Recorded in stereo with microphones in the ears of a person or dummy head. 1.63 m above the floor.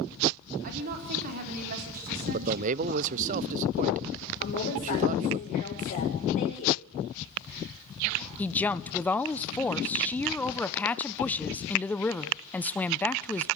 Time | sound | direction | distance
0.6 | a woman speaking | 50° right (ahead or behind) | 3.5 m
2.3 | a man speaking | 45° right (ahead or behind) | 0.6 m
4.4 | a woman speaking | 45° left (ahead or behind) | 6.5 m
8.4 | a woman speaking | 10° left (ahead or behind) | 0.9 m